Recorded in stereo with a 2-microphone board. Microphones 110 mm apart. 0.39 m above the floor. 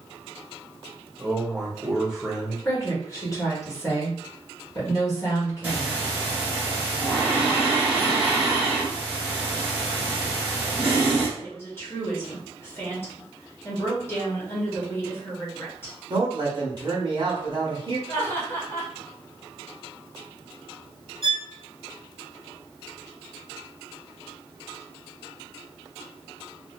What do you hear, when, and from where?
1.2 s a man speaking: 5° right (ahead or behind), 1.1 m
2.6 s a woman speaking: 30° left (ahead or behind), 1.4 m
5.6 s breathing: 15° right (ahead or behind), 1.7 m
11.4 s a woman speaking: 25° left (ahead or behind), 1.3 m
16.1 s a man speaking: 40° right (ahead or behind), 1.0 m
18.1 s laughter: 20° left (ahead or behind), 1.4 m
21.2 s a violin: 55° right (ahead or behind), 0.6 m